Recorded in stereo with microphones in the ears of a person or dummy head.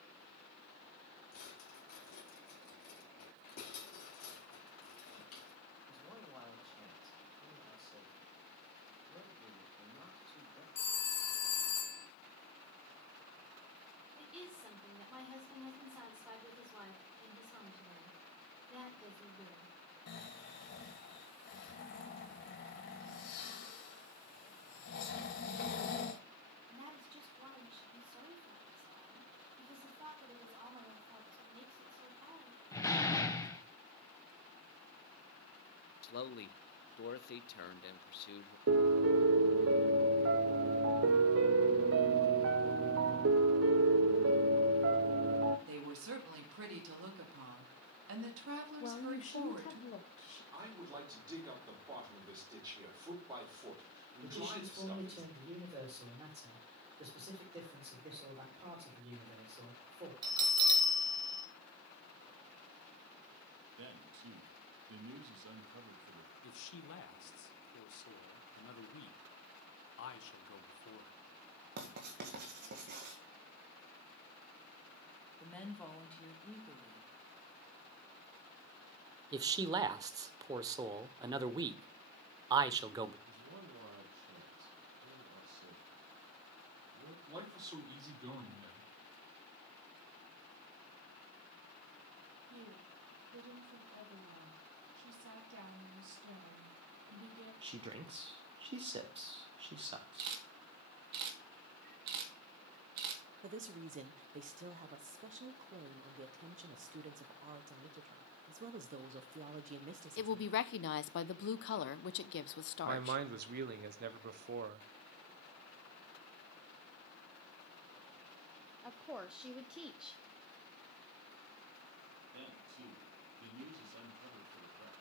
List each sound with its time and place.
1.3 s a drawer: 55° left (ahead or behind), 2.5 m
5.9 s a man speaking: 10° left (ahead or behind), 3 m
10.8 s a phone ringing: 5° left (ahead or behind), 1.3 m
14.2 s a woman speaking: 5° left (ahead or behind), 3.5 m
20.1 s snoring: 50° left (ahead or behind), 1.1 m
26.7 s a woman speaking: 35° right (ahead or behind), 3 m
32.7 s a door slam: 25° left (ahead or behind), 0.8 m
36.0 s a man speaking: 45° left (ahead or behind), 0.6 m
38.7 s a piano: 75° right (ahead or behind), 0.9 m
45.7 s a woman speaking: 70° right (ahead or behind), 2 m
48.8 s a woman speaking: 45° left (ahead or behind), 0.8 m
50.5 s a man speaking: 10° right (ahead or behind), 4.5 m
54.2 s a man speaking: 20° right (ahead or behind), 4.5 m
60.2 s a bell: 35° right (ahead or behind), 1.6 m
63.8 s a man speaking: 65° right (ahead or behind), 1.5 m
66.4 s a man speaking: 65° left (ahead or behind), 1.1 m
71.8 s writing: 45° right (ahead or behind), 1.8 m
75.4 s a woman speaking: centre (ahead or behind), 1.7 m
79.3 s a man speaking: 30° right (ahead or behind), 0.6 m
83.3 s a man speaking: 70° right (ahead or behind), 1.4 m
87.3 s a man speaking: 30° right (ahead or behind), 3.5 m
92.5 s a woman speaking: 75° right (ahead or behind), 2.5 m
97.6 s a man speaking: 20° right (ahead or behind), 0.7 m
100.2 s a camera shutter: 60° right (ahead or behind), 1.4 m
103.4 s a woman speaking: 30° right (ahead or behind), 0.9 m
110.2 s a woman speaking: 55° left (ahead or behind), 0.7 m
112.8 s a man speaking: 45° right (ahead or behind), 0.7 m
118.8 s a woman speaking: 5° left (ahead or behind), 0.6 m
122.3 s a man speaking: 60° right (ahead or behind), 3 m